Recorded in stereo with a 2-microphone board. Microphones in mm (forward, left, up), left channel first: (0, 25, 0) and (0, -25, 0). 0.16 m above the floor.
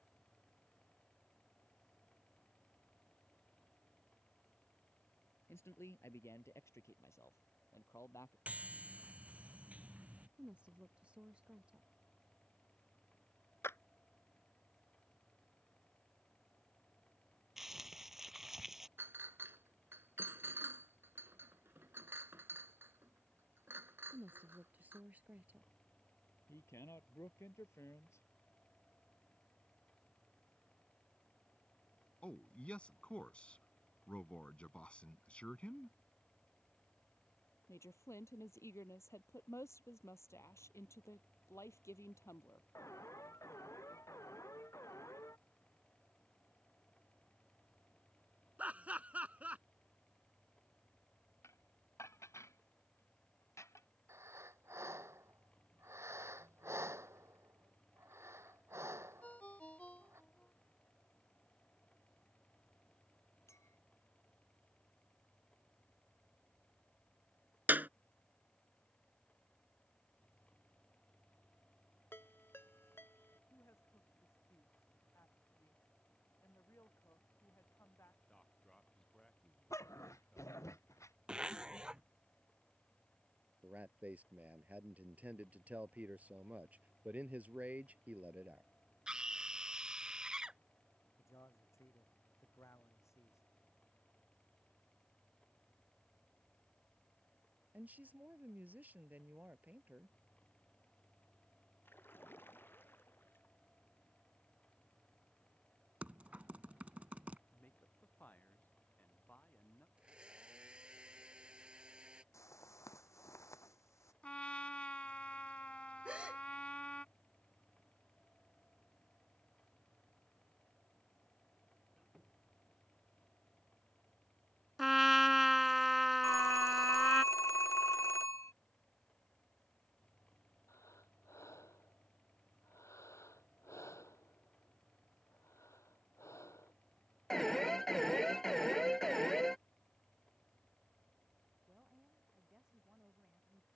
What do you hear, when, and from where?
5.5 s a man speaking: 65° left (ahead or behind); by 8.4 s 75° left (ahead or behind)
8.5 s a chime: 30° right (ahead or behind)
10.4 s a woman speaking: 25° right (ahead or behind)
13.6 s a clap: 55° left (ahead or behind)
17.6 s crumpling: 5° right (ahead or behind)
19.0 s a clink: 55° right (ahead or behind)
24.1 s a woman speaking: 35° right (ahead or behind)
26.5 s a man speaking: 70° left (ahead or behind)
32.2 s a man speaking: 25° left (ahead or behind)
37.7 s a woman speaking: 75° left (ahead or behind)
42.8 s an alarm: 75° left (ahead or behind)
48.6 s laughter: 30° right (ahead or behind)
51.4 s dishes clattering: 70° left (ahead or behind)
54.1 s breathing: 65° right (ahead or behind)
59.2 s a ringtone: 30° left (ahead or behind)
63.5 s a clink: 75° left (ahead or behind)
67.7 s a clap: 35° right (ahead or behind)
72.1 s a ringtone: 55° left (ahead or behind)
73.5 s a woman speaking: 60° left (ahead or behind)
78.3 s a man speaking: 15° left (ahead or behind)
79.7 s a dog barking: 80° left
81.3 s a zipper: 20° right (ahead or behind)
83.6 s a man speaking: 30° right (ahead or behind)
89.1 s a scream: 15° right (ahead or behind)
91.2 s a man speaking: 75° left (ahead or behind)
97.7 s a woman speaking: 35° right (ahead or behind)
101.8 s a splash: 45° left (ahead or behind)
106.0 s typing on a keyboard: 30° right (ahead or behind)
107.5 s a man speaking: 35° left (ahead or behind)
110.0 s a blender: 20° right (ahead or behind)
112.3 s a whoosh: 80° left
114.2 s a trumpet: 25° left (ahead or behind)
116.0 s a gasp: 25° right (ahead or behind)
121.9 s a squeak: 5° right (ahead or behind)
124.8 s a trumpet: 5° right (ahead or behind)
126.2 s a phone ringing: 75° left (ahead or behind)
130.7 s breathing: 70° left (ahead or behind)
137.3 s an alarm: 10° left (ahead or behind)
141.7 s a woman speaking: 15° right (ahead or behind)